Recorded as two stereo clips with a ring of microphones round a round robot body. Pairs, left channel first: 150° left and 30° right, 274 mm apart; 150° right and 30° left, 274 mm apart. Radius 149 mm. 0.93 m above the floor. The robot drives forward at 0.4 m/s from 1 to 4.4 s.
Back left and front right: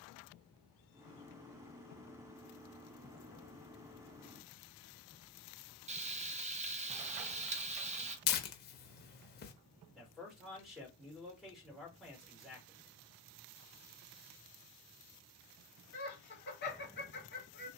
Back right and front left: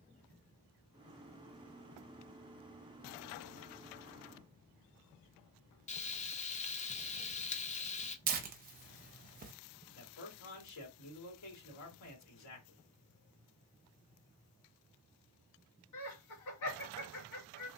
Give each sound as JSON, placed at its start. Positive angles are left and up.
{"t": 5.9, "sound": "frying", "azimuth_deg": -90, "distance_m": 0.6}
{"t": 8.3, "sound": "tearing paper", "azimuth_deg": 90, "distance_m": 0.7}
{"t": 9.9, "sound": "a man speaking", "azimuth_deg": -120, "distance_m": 2.5}
{"t": 15.9, "sound": "laughter", "azimuth_deg": -155, "distance_m": 2.0}